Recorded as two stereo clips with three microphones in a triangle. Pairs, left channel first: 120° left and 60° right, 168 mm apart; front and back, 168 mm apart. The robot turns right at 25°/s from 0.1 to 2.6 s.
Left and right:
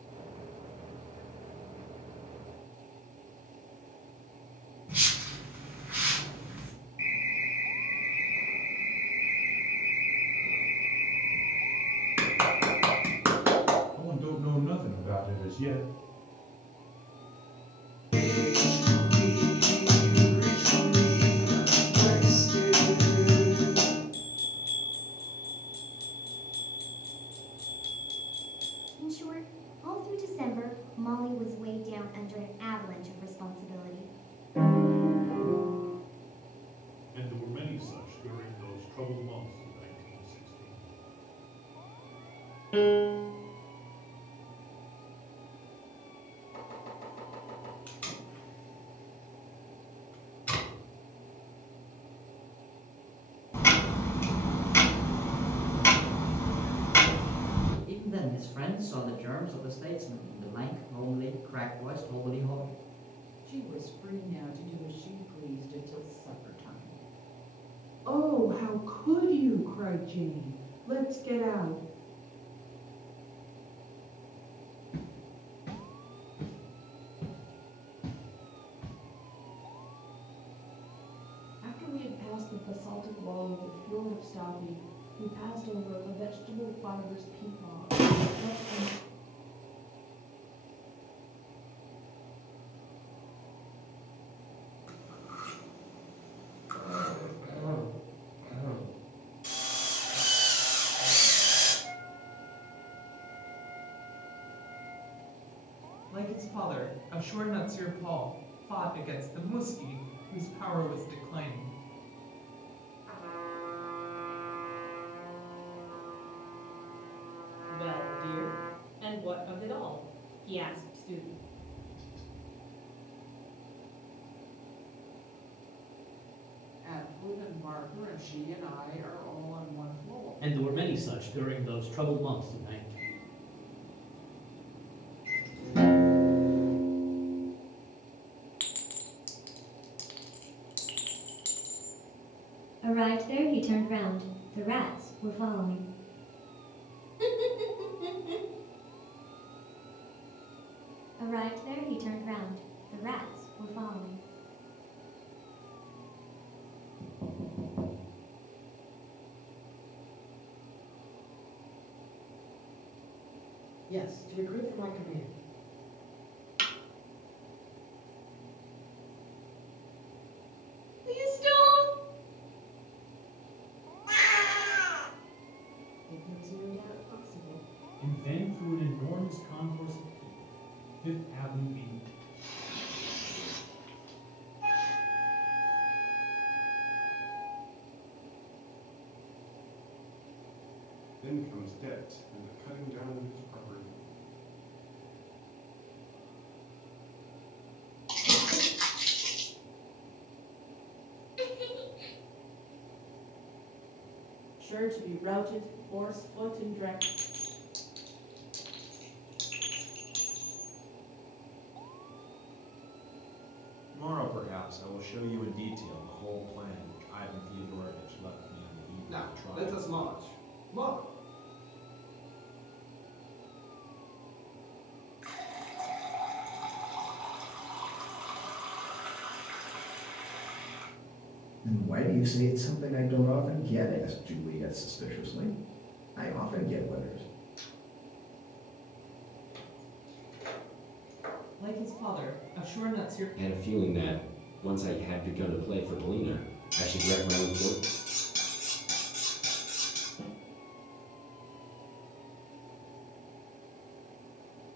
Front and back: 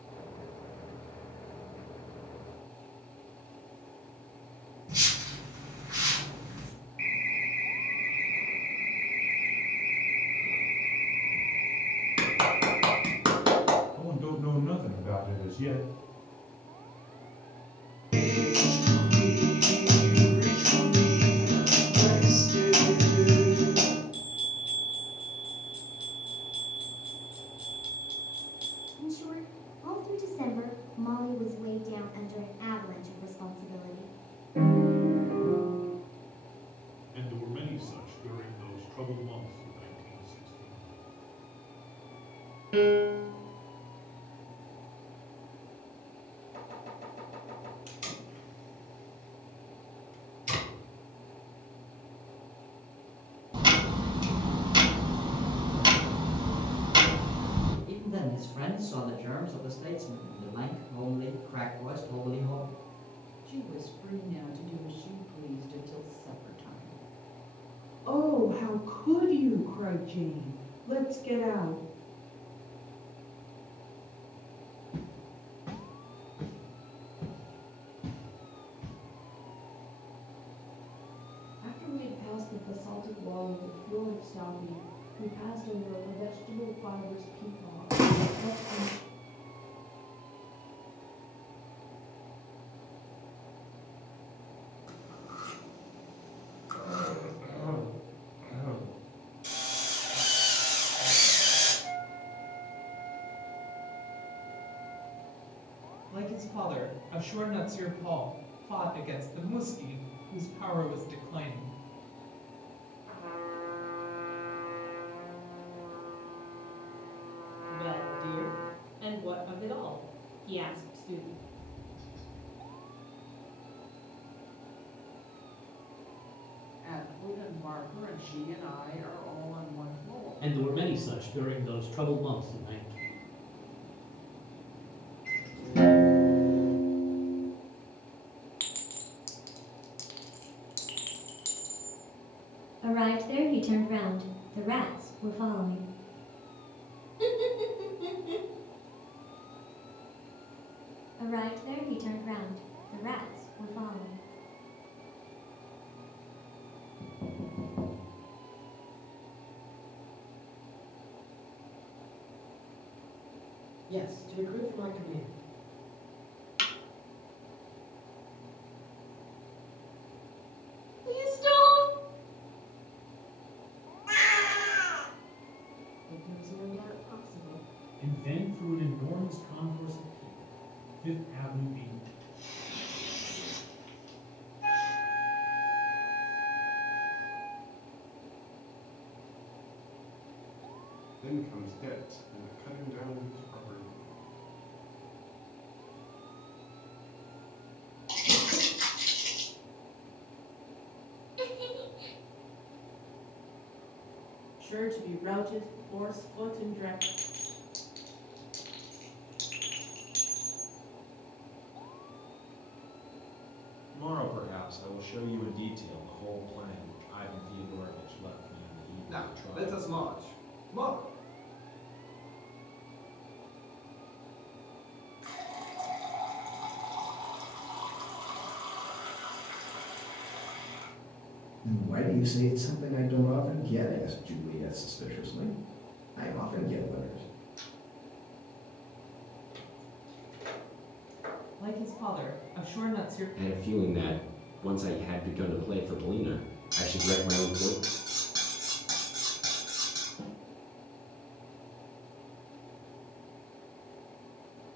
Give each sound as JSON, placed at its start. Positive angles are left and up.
{"t": 4.9, "sound": "a whoosh", "azimuth_deg": -130, "distance_m": 1.4}
{"t": 7.0, "sound": "an alarm", "azimuth_deg": -65, "distance_m": 0.7}
{"t": 12.2, "sound": "a clap", "azimuth_deg": -130, "distance_m": 1.2}
{"t": 14.0, "sound": "a man speaking", "azimuth_deg": -60, "distance_m": 1.7}
{"t": 18.1, "sound": "a guitar", "azimuth_deg": 160, "distance_m": 0.5}
{"t": 24.1, "sound": "a bell", "azimuth_deg": 95, "distance_m": 0.9}
{"t": 29.0, "sound": "a woman speaking", "azimuth_deg": 25, "distance_m": 1.0}
{"t": 34.5, "sound": "a piano", "azimuth_deg": -150, "distance_m": 0.7}
{"t": 37.1, "sound": "a man speaking", "azimuth_deg": -105, "distance_m": 1.5}
{"t": 42.7, "sound": "a piano", "azimuth_deg": -160, "distance_m": 0.5}
{"t": 46.5, "sound": "chopping", "azimuth_deg": 145, "distance_m": 2.5}
{"t": 47.9, "sound": "tape being pulled", "azimuth_deg": -165, "distance_m": 2.0}
{"t": 53.5, "sound": "ticking", "azimuth_deg": 175, "distance_m": 0.5}
{"t": 57.9, "sound": "a man speaking", "azimuth_deg": -135, "distance_m": 1.7}
{"t": 63.5, "sound": "a woman speaking", "azimuth_deg": -110, "distance_m": 1.2}
{"t": 68.0, "sound": "a woman speaking", "azimuth_deg": -5, "distance_m": 1.8}
{"t": 74.9, "sound": "footsteps", "azimuth_deg": 125, "distance_m": 1.6}
{"t": 81.6, "sound": "a woman speaking", "azimuth_deg": 20, "distance_m": 1.1}
{"t": 87.9, "sound": "a splash", "azimuth_deg": -110, "distance_m": 0.8}
{"t": 94.9, "sound": "cutlery clinking", "azimuth_deg": 50, "distance_m": 0.8}
{"t": 96.7, "sound": "a cough", "azimuth_deg": -75, "distance_m": 1.4}
{"t": 99.4, "sound": "a drill", "azimuth_deg": 145, "distance_m": 2.5}
{"t": 101.8, "sound": "a flute", "azimuth_deg": -120, "distance_m": 0.9}
{"t": 106.1, "sound": "a woman speaking", "azimuth_deg": -165, "distance_m": 2.0}
{"t": 113.1, "sound": "a trumpet", "azimuth_deg": -145, "distance_m": 1.6}
{"t": 117.7, "sound": "a woman speaking", "azimuth_deg": 150, "distance_m": 1.3}
{"t": 121.3, "sound": "tapping", "azimuth_deg": 145, "distance_m": 2.5}
{"t": 126.8, "sound": "a woman speaking", "azimuth_deg": -60, "distance_m": 1.1}
{"t": 130.4, "sound": "a man speaking", "azimuth_deg": -25, "distance_m": 1.5}
{"t": 132.9, "sound": "a microwave", "azimuth_deg": 80, "distance_m": 1.7}
{"t": 135.8, "sound": "a guitar", "azimuth_deg": 5, "distance_m": 2.5}
{"t": 138.6, "sound": "a clink", "azimuth_deg": 55, "distance_m": 0.6}
{"t": 142.8, "sound": "a woman speaking", "azimuth_deg": 140, "distance_m": 1.8}
{"t": 147.2, "sound": "laughter", "azimuth_deg": -15, "distance_m": 1.6}
{"t": 151.2, "sound": "a woman speaking", "azimuth_deg": -25, "distance_m": 1.0}
{"t": 157.0, "sound": "knocking", "azimuth_deg": -45, "distance_m": 0.8}
{"t": 163.9, "sound": "a man speaking", "azimuth_deg": 130, "distance_m": 2.0}
{"t": 166.6, "sound": "a thud", "azimuth_deg": -25, "distance_m": 0.7}
{"t": 171.1, "sound": "crying", "azimuth_deg": -60, "distance_m": 0.6}
{"t": 174.1, "sound": "a baby crying", "azimuth_deg": 65, "distance_m": 0.9}
{"t": 176.1, "sound": "a woman speaking", "azimuth_deg": -80, "distance_m": 1.3}
{"t": 178.0, "sound": "a man speaking", "azimuth_deg": 155, "distance_m": 2.5}
{"t": 182.1, "sound": "tearing paper", "azimuth_deg": 40, "distance_m": 1.1}
{"t": 184.6, "sound": "a flute", "azimuth_deg": -10, "distance_m": 1.3}
{"t": 191.2, "sound": "a man speaking", "azimuth_deg": -65, "distance_m": 1.2}
{"t": 198.1, "sound": "crumpling", "azimuth_deg": 35, "distance_m": 2.0}
{"t": 201.4, "sound": "a giggle", "azimuth_deg": 125, "distance_m": 1.0}
{"t": 204.6, "sound": "a woman speaking", "azimuth_deg": -15, "distance_m": 1.9}
{"t": 207.0, "sound": "a clink", "azimuth_deg": -5, "distance_m": 1.3}
{"t": 213.9, "sound": "a man speaking", "azimuth_deg": -5, "distance_m": 1.1}
{"t": 219.1, "sound": "a man speaking", "azimuth_deg": -100, "distance_m": 1.5}
{"t": 225.2, "sound": "a running tap", "azimuth_deg": -140, "distance_m": 0.9}
{"t": 231.6, "sound": "a man speaking", "azimuth_deg": 50, "distance_m": 2.5}
{"t": 237.6, "sound": "a squeak", "azimuth_deg": 145, "distance_m": 2.0}
{"t": 241.6, "sound": "a woman speaking", "azimuth_deg": -85, "distance_m": 1.5}
{"t": 243.4, "sound": "a man speaking", "azimuth_deg": 100, "distance_m": 2.0}
{"t": 246.7, "sound": "cutlery clinking", "azimuth_deg": 125, "distance_m": 1.2}
{"t": 250.2, "sound": "a snare drum", "azimuth_deg": 125, "distance_m": 1.4}